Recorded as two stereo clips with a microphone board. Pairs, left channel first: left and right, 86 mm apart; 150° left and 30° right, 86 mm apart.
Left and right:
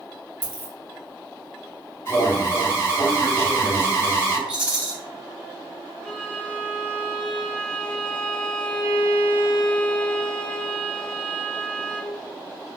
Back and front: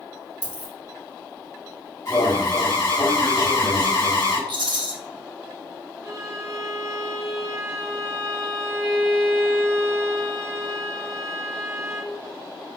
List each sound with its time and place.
0.4 s a dropped coin: 20° right, 1.7 m
2.0 s an alarm: 135° left, 1.8 m
4.5 s a rattle: 10° right, 0.8 m
6.0 s a violin: 15° left, 0.7 m